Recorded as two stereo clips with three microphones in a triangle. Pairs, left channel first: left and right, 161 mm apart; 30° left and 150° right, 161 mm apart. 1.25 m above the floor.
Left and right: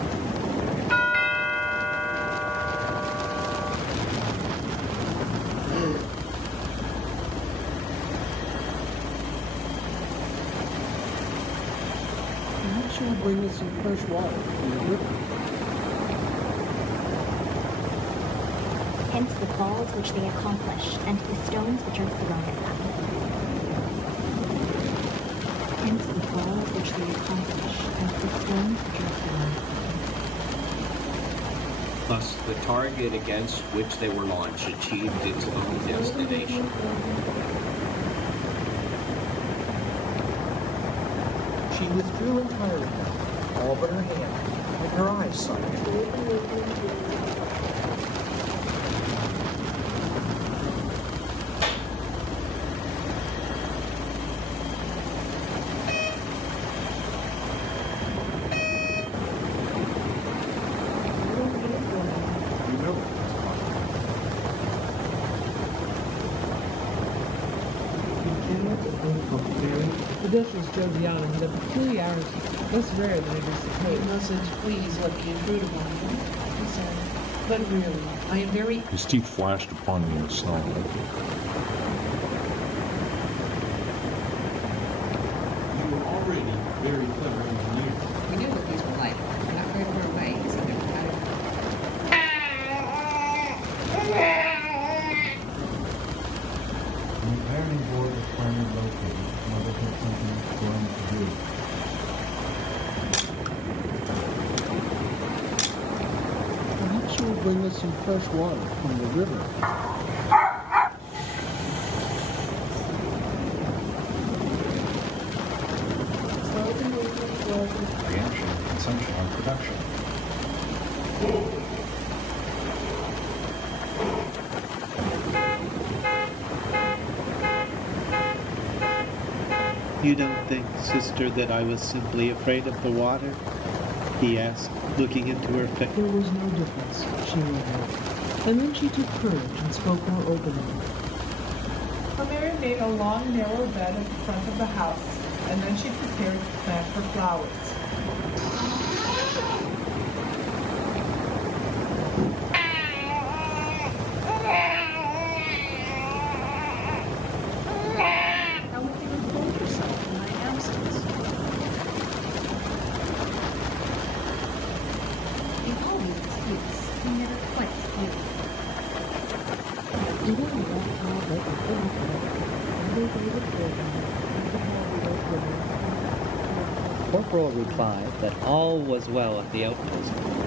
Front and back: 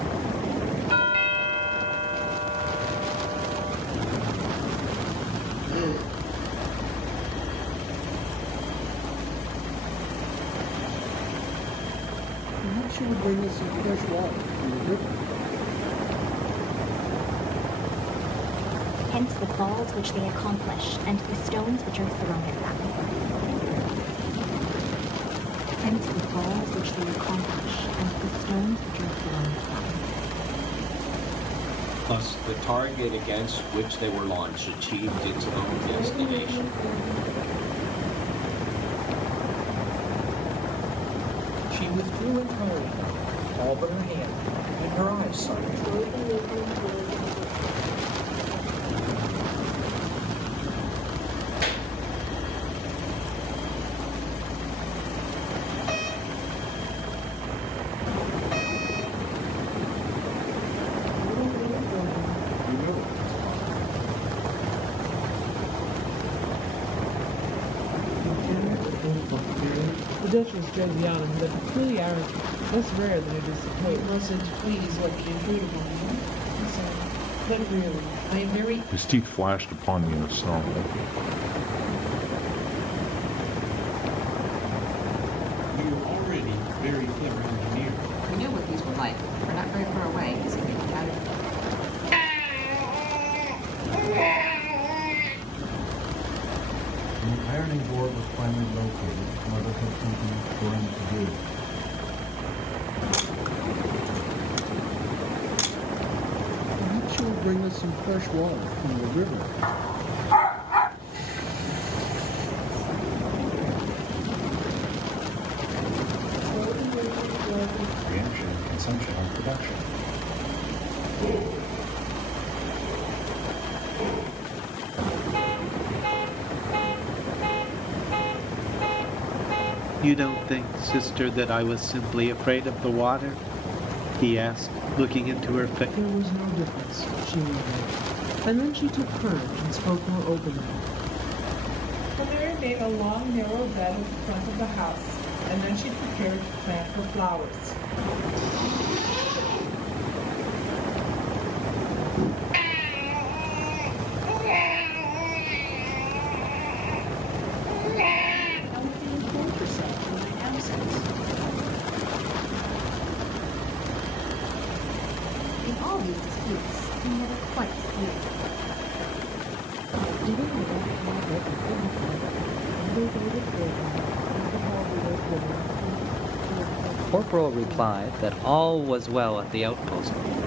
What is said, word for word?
Actually bring us some fresh water from the river. Hence the falls which they accomplish, and the stones which are thrown at them. Hence the falls which they accomplish, and the stones which are thrown at them. Thus, the target against which they were launched achieved its own destination. She withdrew entirely, all but her hand, and her eyes sought it. A little money is broken. You know it has cost money. It began as an affair. The Duchess Josiana had a peculiarity, less rare than it is supposed. You mustn't please let me intrude upon you, he said. But really, I am very... His teeth flashed upon me in a snarl. You're already a very clever engineer. We knew what these were like, for not very far away is a young caterpillar. When the ironing board was finally located, Mother had something important to do. Perhaps you'll bring us some fresh water from the river. Clothes and movement was in reaction of consumption and production. You don't think, sister, that I was simply afraid of the water? He asked, looking into her face. There was no difference, she murmured. And then she took courage and spoke more openly. Mary made a long, narrow bed at the front of the house, and then she prepared to plant her flowers. How have you employed yourself in my absence? In all these disputes, we never quite succeeded. Even in the last small boat was enough for that night. Every day with Bertrand, he beheld the old women, and he, of course... Corporal replied that all was well at the outpost.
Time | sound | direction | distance
0.9 | a doorbell | 175° left | 1.1 m
5.7 | a gasp | 125° right | 3 m
12.6 | a man speaking | 140° right | 2 m
19.1 | a woman speaking | 60° right | 1.0 m
25.8 | a woman speaking | 55° right | 2.5 m
32.1 | a man speaking | 90° right | 2.5 m
35.8 | a woman speaking | 125° right | 5.5 m
41.7 | a man speaking | 155° left | 2 m
45.8 | a woman speaking | 140° left | 3.5 m
51.6 | a clap | 140° right | 5.5 m
55.9 | a doorbell | 120° left | 4 m
61.2 | a woman speaking | 145° left | 3 m
62.6 | a man speaking | 125° right | 3.5 m
68.2 | a man speaking | 130° right | 3 m
70.2 | a woman speaking | 115° right | 0.9 m
73.9 | a woman speaking | 120° right | 3 m
78.9 | a man speaking | 50° right | 0.6 m
85.7 | a man speaking | 155° right | 8.5 m
88.3 | a man speaking | 125° left | 5.5 m
92.1 | a baby crying | 175° left | 4.5 m
97.2 | a man speaking | 55° right | 1.9 m
103.1 | a camera shutter | 80° right | 1.8 m
106.8 | a man speaking | 145° right | 0.9 m
109.6 | a dog barking | 15° right | 1.1 m
111.0 | a toilet flushing | 140° right | 8.5 m
116.4 | a woman speaking | 160° right | 3 m
118.0 | a man speaking | 125° right | 4.5 m
121.2 | breathing | straight behind | 1.1 m
125.3 | an alarm | 100° right | 3.5 m
130.0 | a man speaking | 65° right | 0.7 m
136.0 | a woman speaking | 145° left | 1.0 m
142.2 | a woman speaking | 170° right | 4.5 m
148.4 | a zipper | 115° right | 3.5 m
152.5 | a baby crying | 170° right | 2.5 m
158.7 | a woman speaking | 175° left | 8 m
165.6 | a woman speaking | 100° left | 1.6 m
170.2 | a woman speaking | 155° left | 0.5 m
172.8 | a woman speaking | 100° right | 0.7 m
177.1 | a man speaking | 65° right | 0.5 m